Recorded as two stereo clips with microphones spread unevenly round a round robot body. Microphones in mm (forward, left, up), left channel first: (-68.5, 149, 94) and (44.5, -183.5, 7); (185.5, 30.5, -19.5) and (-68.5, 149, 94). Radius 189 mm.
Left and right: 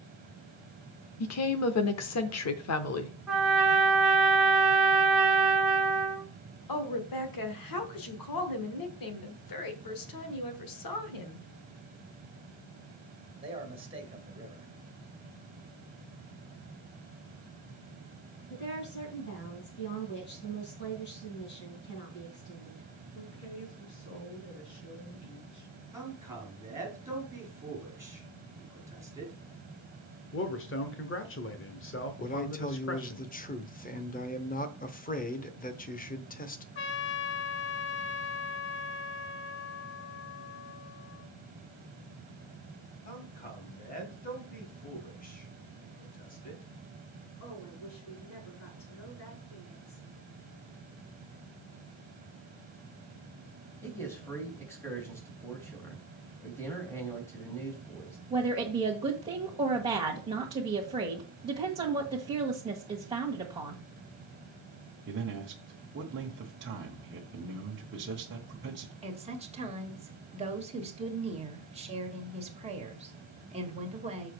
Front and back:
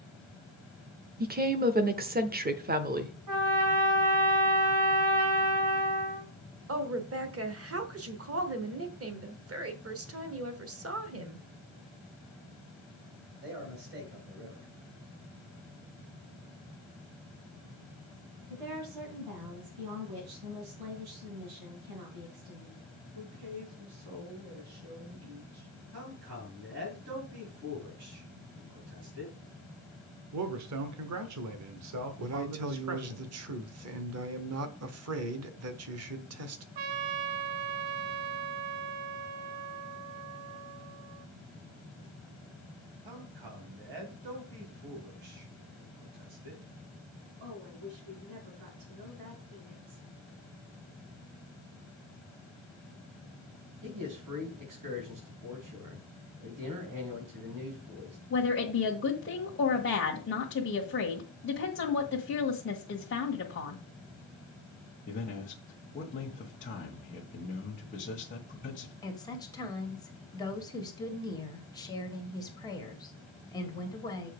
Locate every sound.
1.2 s a woman speaking: 80° left, 0.9 m
3.3 s a trumpet: 155° right, 3 m
6.7 s a woman speaking: 110° left, 1.7 m
13.4 s a man speaking: 135° right, 2.5 m
18.5 s a woman speaking: 175° left, 4.5 m
23.1 s a woman speaking: 170° left, 5 m
25.9 s a man speaking: 150° right, 5 m
30.3 s a man speaking: 165° left, 1.0 m
32.2 s a man speaking: straight behind, 1.0 m
36.8 s a trumpet: 165° left, 0.7 m
43.0 s a man speaking: straight behind, 3.5 m
47.4 s a woman speaking: 170° left, 5 m
53.8 s a man speaking: 160° right, 3.5 m
58.3 s a woman speaking: 5° right, 1.6 m
65.1 s a man speaking: 45° right, 1.4 m
69.0 s a woman speaking: 40° right, 1.6 m